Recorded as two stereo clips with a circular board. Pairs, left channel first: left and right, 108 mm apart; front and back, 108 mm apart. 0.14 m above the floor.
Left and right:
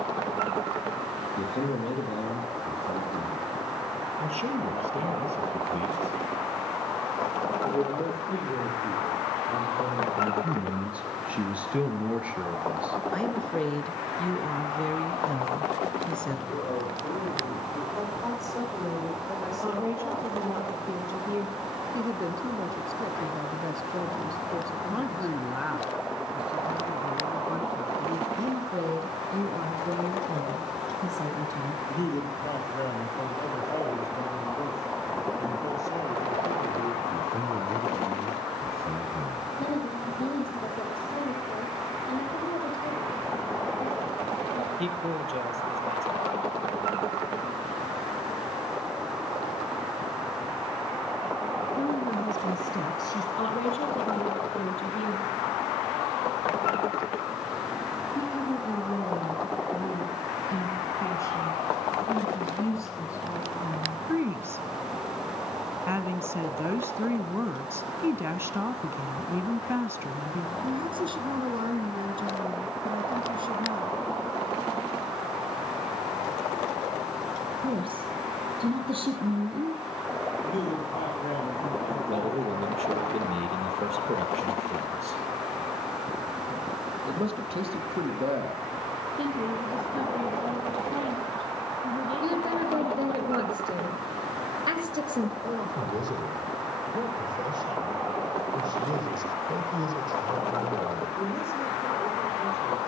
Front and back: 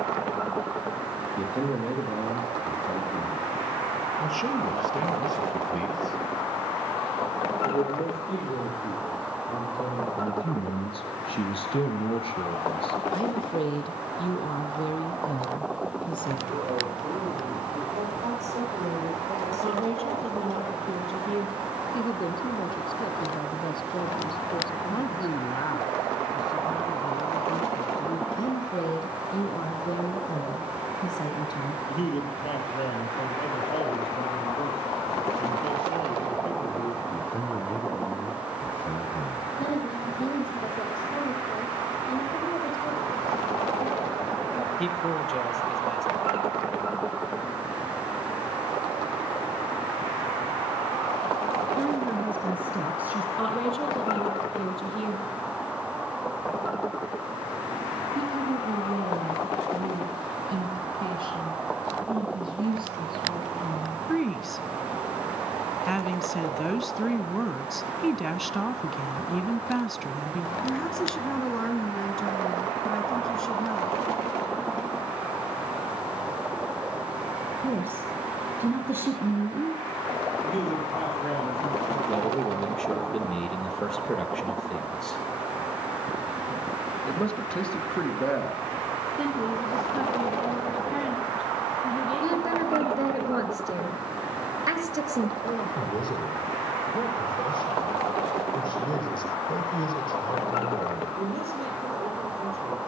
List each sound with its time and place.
1.4 s a man speaking: 105° left, 4.5 m; by 5.2 s 120° left, 6 m
4.2 s a man speaking: 90° right, 3 m
7.6 s a man speaking: 40° left, 5 m
10.2 s a man speaking: 15° right, 2.5 m
13.1 s a woman speaking: 10° left, 1.9 m
16.5 s a man speaking: 140° left, 9.5 m
17.9 s a woman speaking: straight behind, 8.5 m
19.6 s a woman speaking: 160° right, 3.5 m
21.9 s a woman speaking: 35° right, 2.5 m
24.9 s a man speaking: 15° right, 1.5 m
28.4 s a woman speaking: 40° right, 2.5 m
31.9 s a man speaking: 30° left, 4.5 m
37.1 s a man speaking: 60° right, 1.5 m
39.6 s a woman speaking: 60° left, 7.5 m
44.8 s a man speaking: 85° right, 3.5 m
51.8 s a woman speaking: 115° left, 1.8 m
53.4 s a woman speaking: 85° left, 3.5 m
58.1 s a woman speaking: 150° left, 3.5 m
64.1 s a woman speaking: 90° right, 1.0 m
70.6 s a woman speaking: 80° right, 1.5 m
77.6 s a woman speaking: 115° right, 2.5 m
80.4 s a man speaking: 90° left, 7 m
82.1 s a man speaking: 85° right, 3.5 m
87.1 s a man speaking: 80° right, 3 m
89.2 s a woman speaking: 100° right, 2.5 m
92.2 s a woman speaking: 130° right, 3 m
95.4 s a man speaking: 45° right, 7.5 m
101.2 s a woman speaking: 155° left, 8 m